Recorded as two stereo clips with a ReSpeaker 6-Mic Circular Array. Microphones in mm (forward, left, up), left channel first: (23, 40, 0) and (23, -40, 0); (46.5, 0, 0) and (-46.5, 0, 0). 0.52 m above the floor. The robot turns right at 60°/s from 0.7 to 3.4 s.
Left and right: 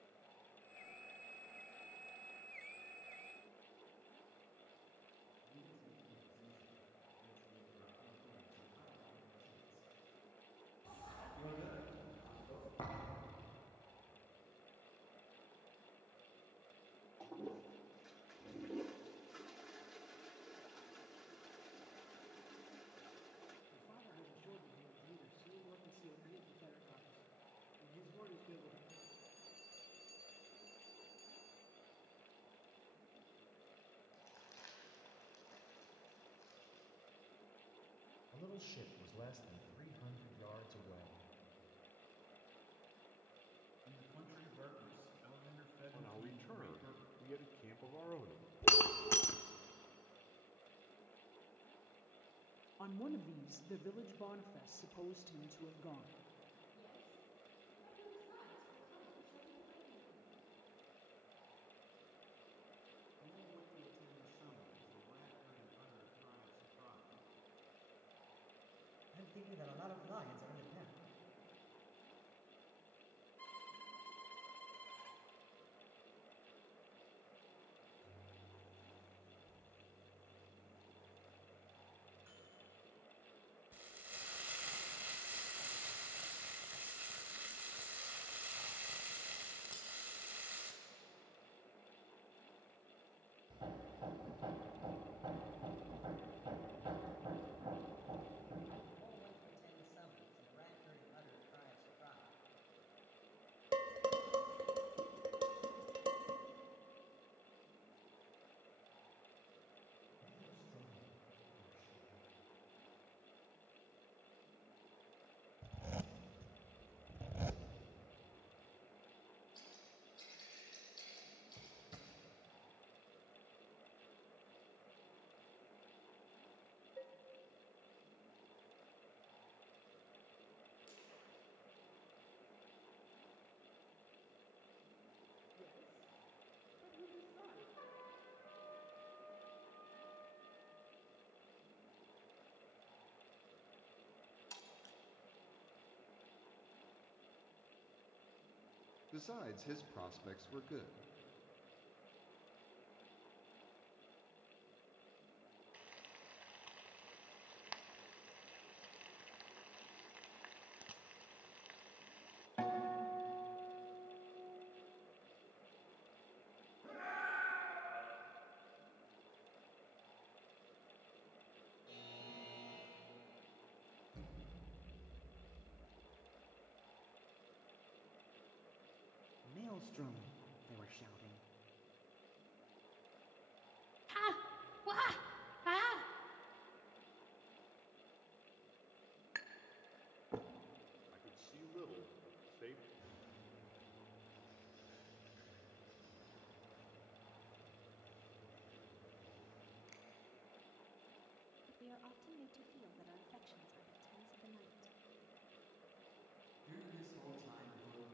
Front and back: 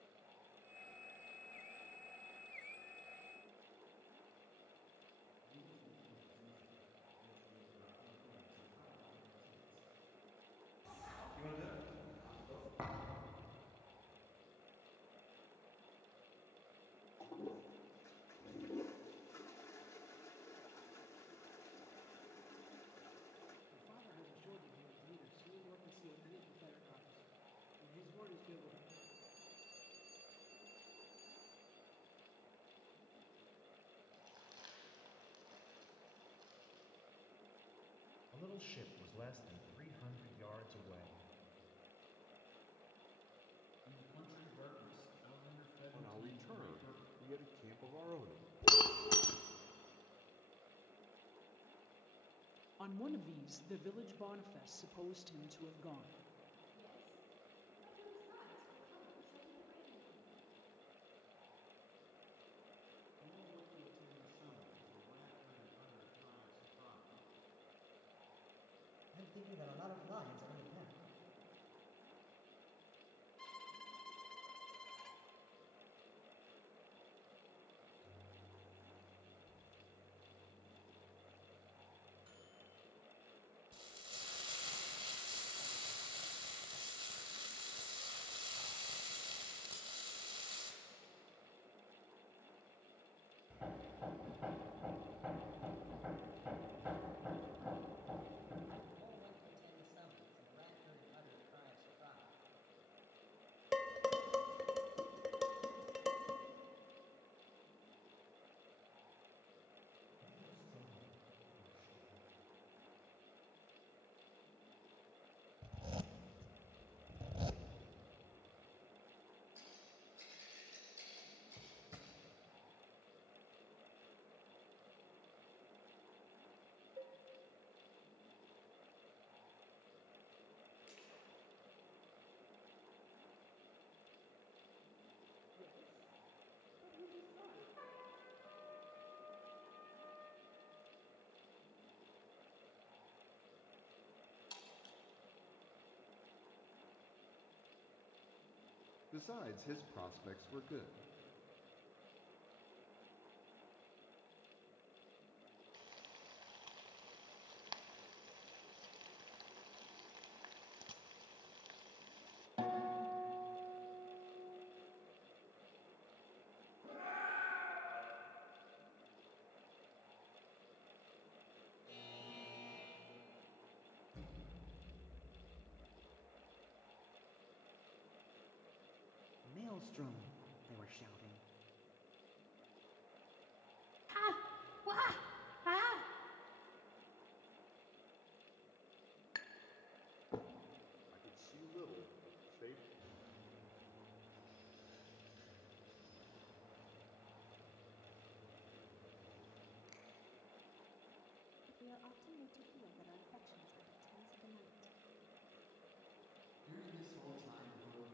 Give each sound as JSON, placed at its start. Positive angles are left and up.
{"t": 5.4, "sound": "a man speaking", "azimuth_deg": 150, "distance_m": 6.0}
{"t": 10.8, "sound": "a bicycle bell", "azimuth_deg": 85, "distance_m": 6.0}
{"t": 12.8, "sound": "a thud", "azimuth_deg": 110, "distance_m": 6.0}
{"t": 17.2, "sound": "a toilet flushing", "azimuth_deg": -10, "distance_m": 0.9}
{"t": 23.7, "sound": "a man speaking", "azimuth_deg": 55, "distance_m": 1.4}
{"t": 28.9, "sound": "a bell", "azimuth_deg": -175, "distance_m": 4.0}
{"t": 34.1, "sound": "crumpling", "azimuth_deg": 145, "distance_m": 3.5}
{"t": 38.3, "sound": "a man speaking", "azimuth_deg": 75, "distance_m": 1.8}
{"t": 43.9, "sound": "a man speaking", "azimuth_deg": -25, "distance_m": 2.5}
{"t": 45.9, "sound": "a man speaking", "azimuth_deg": 150, "distance_m": 0.9}
{"t": 48.6, "sound": "breaking glass", "azimuth_deg": 35, "distance_m": 0.7}
{"t": 52.8, "sound": "a woman speaking", "azimuth_deg": 95, "distance_m": 0.7}
{"t": 56.8, "sound": "a woman speaking", "azimuth_deg": 120, "distance_m": 6.5}
{"t": 63.2, "sound": "a man speaking", "azimuth_deg": -145, "distance_m": 3.5}
{"t": 69.1, "sound": "a man speaking", "azimuth_deg": -145, "distance_m": 2.0}
{"t": 73.4, "sound": "a violin", "azimuth_deg": 70, "distance_m": 1.4}
{"t": 77.8, "sound": "a microwave", "azimuth_deg": -150, "distance_m": 5.0}
{"t": 83.7, "sound": "frying", "azimuth_deg": -155, "distance_m": 1.7}
{"t": 89.7, "sound": "cutlery clinking", "azimuth_deg": 110, "distance_m": 4.5}
{"t": 93.5, "sound": "hammering", "azimuth_deg": -105, "distance_m": 2.0}
{"t": 98.9, "sound": "a man speaking", "azimuth_deg": 145, "distance_m": 3.0}
{"t": 103.7, "sound": "dishes clattering", "azimuth_deg": -95, "distance_m": 1.3}
{"t": 110.1, "sound": "a man speaking", "azimuth_deg": 155, "distance_m": 9.5}
{"t": 115.6, "sound": "a zipper", "azimuth_deg": -150, "distance_m": 0.7}
{"t": 119.5, "sound": "scissors", "azimuth_deg": 120, "distance_m": 10.0}
{"t": 121.6, "sound": "a drawer", "azimuth_deg": -125, "distance_m": 1.3}
{"t": 127.0, "sound": "dishes clattering", "azimuth_deg": 160, "distance_m": 1.6}
{"t": 130.9, "sound": "crushing", "azimuth_deg": 105, "distance_m": 7.5}
{"t": 135.6, "sound": "a woman speaking", "azimuth_deg": -165, "distance_m": 1.6}
{"t": 137.8, "sound": "a trumpet", "azimuth_deg": 75, "distance_m": 6.0}
{"t": 144.5, "sound": "breaking glass", "azimuth_deg": 40, "distance_m": 1.5}
{"t": 149.1, "sound": "a man speaking", "azimuth_deg": 30, "distance_m": 0.8}
{"t": 155.7, "sound": "frying", "azimuth_deg": -155, "distance_m": 0.5}
{"t": 162.6, "sound": "a guitar", "azimuth_deg": 160, "distance_m": 2.5}
{"t": 166.8, "sound": "a scream", "azimuth_deg": 180, "distance_m": 8.0}
{"t": 171.9, "sound": "a buzzer", "azimuth_deg": 60, "distance_m": 8.5}
{"t": 174.1, "sound": "an explosion", "azimuth_deg": -125, "distance_m": 7.0}
{"t": 179.4, "sound": "a man speaking", "azimuth_deg": 50, "distance_m": 0.8}
{"t": 184.1, "sound": "a scream", "azimuth_deg": 180, "distance_m": 0.7}
{"t": 189.3, "sound": "tapping", "azimuth_deg": -35, "distance_m": 0.9}
{"t": 191.1, "sound": "a man speaking", "azimuth_deg": -15, "distance_m": 1.7}
{"t": 192.9, "sound": "a squeak", "azimuth_deg": 145, "distance_m": 8.5}
{"t": 199.9, "sound": "a finger snap", "azimuth_deg": -135, "distance_m": 2.0}
{"t": 201.7, "sound": "a woman speaking", "azimuth_deg": -10, "distance_m": 1.0}
{"t": 206.7, "sound": "a man speaking", "azimuth_deg": -140, "distance_m": 5.0}